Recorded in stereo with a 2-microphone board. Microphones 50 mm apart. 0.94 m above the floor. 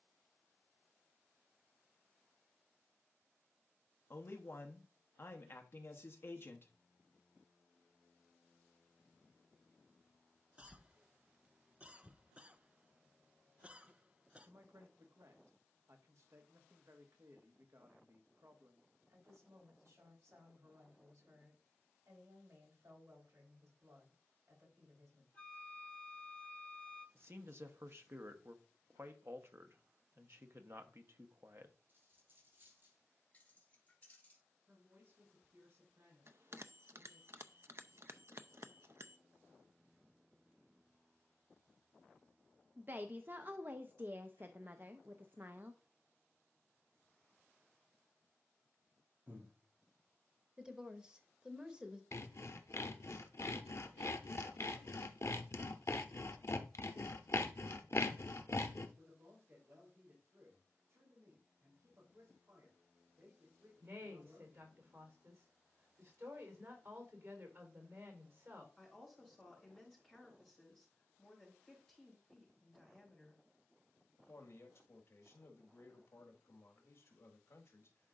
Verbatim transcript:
Only one. I'm acting as his agent. To my great regret, I can state nothing very clearly regarding the problem. At this moment, the sharp sound of a rifle was heard, and a young man fell weltering in his blood at the feet of his mistress. It seemed as if her spirit were quite altered, and she could not be too quiet. Her voice was a pure soprano. Babies are always dear, said the mother with a smile. The divorce, the merciless... Nay, said Doctor Faustus, the story is not altogether of the man himself. I also saw immense carapaces, more than fifteen feet in diameter. Upon the exportation of the greater part of commodities to other countries,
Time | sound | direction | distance
4.1 | a man speaking | 50° left (ahead or behind) | 0.9 m
10.6 | a cough | 25° right (ahead or behind) | 0.5 m
14.4 | a man speaking | 75° right (ahead or behind) | 1.5 m
19.1 | a woman speaking | 80° right | 4.5 m
25.3 | a flute | 25° left (ahead or behind) | 3.5 m
27.1 | a man speaking | 55° right (ahead or behind) | 0.9 m
31.9 | a dropped coin | 45° right (ahead or behind) | 6 m
33.3 | keys jangling | 30° left (ahead or behind) | 1.9 m
34.7 | a woman speaking | 50° right (ahead or behind) | 5 m
36.3 | a bell | 55° right (ahead or behind) | 0.5 m
42.8 | a woman speaking | 45° right (ahead or behind) | 0.5 m
49.3 | breathing | 45° right (ahead or behind) | 2.5 m
50.6 | a woman speaking | 20° right (ahead or behind) | 1.2 m
52.1 | sawing | 65° left (ahead or behind) | 0.8 m
59.0 | a man speaking | 80° right | 3.5 m
63.8 | a woman speaking | 60° right (ahead or behind) | 4 m
68.8 | a woman speaking | 10° left (ahead or behind) | 4 m
74.2 | a man speaking | 60° left (ahead or behind) | 1.7 m